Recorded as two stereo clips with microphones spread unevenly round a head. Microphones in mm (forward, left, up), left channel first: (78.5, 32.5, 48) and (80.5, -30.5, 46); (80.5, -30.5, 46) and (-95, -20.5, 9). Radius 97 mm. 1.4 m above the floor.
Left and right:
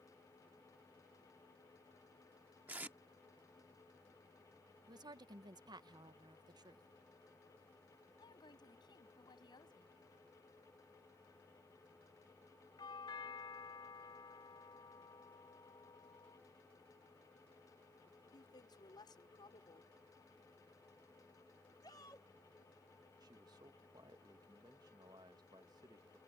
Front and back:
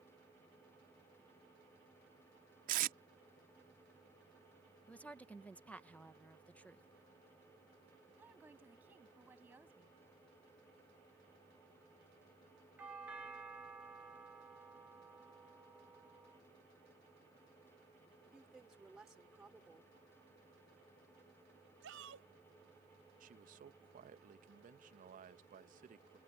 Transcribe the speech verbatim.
It was hard to convince Pat, however, of the truth. I'm going to the king for what he owes me. Few things were less improbable. She was so quietly conventionalized by city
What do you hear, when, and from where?
2.7 s tape being pulled: 155° right
4.9 s a woman speaking: 85° right
8.2 s a woman speaking: 95° left
12.8 s a doorbell: 95° left
18.3 s a woman speaking: 90° left
21.8 s a shout: 150° left
23.2 s a man speaking: 135° right